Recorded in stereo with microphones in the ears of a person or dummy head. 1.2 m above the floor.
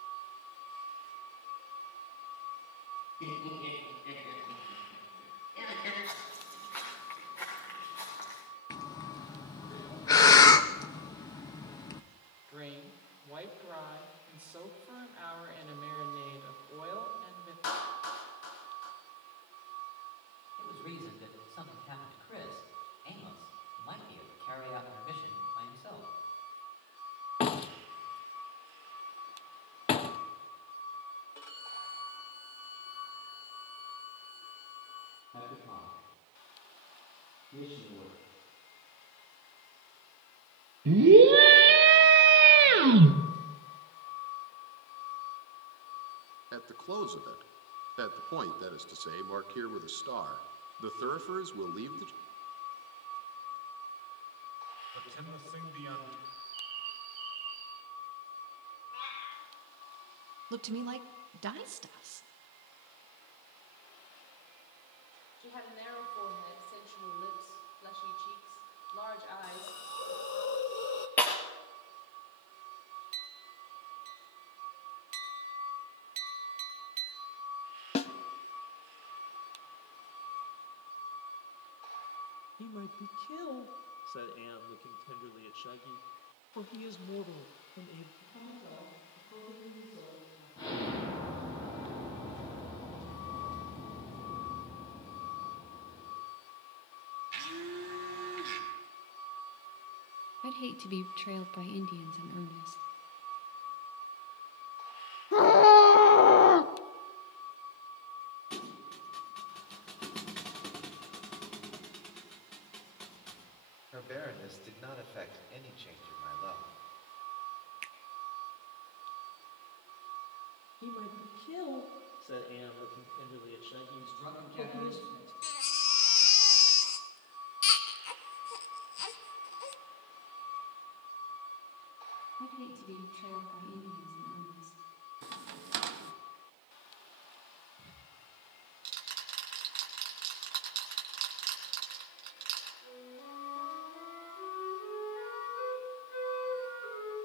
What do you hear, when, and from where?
3.2 s laughter: 55° left (ahead or behind), 9.5 m; by 5.9 s 60° left (ahead or behind), 6.5 m
6.0 s footsteps: 10° left (ahead or behind), 7.5 m; by 8.4 s 20° left (ahead or behind), 8.5 m
8.7 s breathing: 20° left (ahead or behind), 0.5 m
12.5 s a woman speaking: 10° right (ahead or behind), 3 m
17.6 s a clap: 70° left (ahead or behind), 2.5 m
20.6 s a man speaking: 45° left (ahead or behind), 6 m
27.4 s a door slam: 35° left (ahead or behind), 0.6 m
31.4 s a violin: 15° left (ahead or behind), 1.0 m
35.3 s a man speaking: 25° left (ahead or behind), 9 m
40.9 s a scream: 60° right (ahead or behind), 1.1 m
46.5 s a man speaking: 70° right (ahead or behind), 0.8 m
54.9 s a man speaking: 85° right, 5 m
56.2 s a bird: 65° right (ahead or behind), 1.6 m
58.9 s a cat meowing: 55° left (ahead or behind), 7.5 m
60.5 s a woman speaking: 70° right (ahead or behind), 0.6 m
65.4 s a woman speaking: 65° left (ahead or behind), 5 m
69.4 s a hiss: 60° left (ahead or behind), 0.9 m
71.2 s breaking glass: 10° left (ahead or behind), 3.5 m
73.1 s a clink: 55° right (ahead or behind), 2 m
78.0 s a snare drum: 25° left (ahead or behind), 0.6 m
82.6 s a man speaking: 80° left, 0.9 m
88.2 s a woman speaking: 60° left (ahead or behind), 9.5 m
90.6 s an explosion: 25° left (ahead or behind), 8 m
97.3 s a blender: 55° right (ahead or behind), 3 m
100.4 s a woman speaking: 45° left (ahead or behind), 0.7 m
105.3 s a scream: 55° left (ahead or behind), 0.5 m
108.5 s a thud: 5° left (ahead or behind), 1.5 m
113.9 s a man speaking: centre (ahead or behind), 3 m
117.8 s a finger snap: 45° right (ahead or behind), 0.6 m
120.8 s a man speaking: 65° left (ahead or behind), 2 m
124.0 s a man speaking: 50° left (ahead or behind), 6.5 m
125.4 s a baby crying: 60° left (ahead or behind), 1.0 m
132.4 s a woman speaking: 55° left (ahead or behind), 7.5 m
135.2 s a crack: 60° right (ahead or behind), 0.7 m
137.8 s ticking: 55° right (ahead or behind), 2.5 m
142.8 s a flute: 55° left (ahead or behind), 8.5 m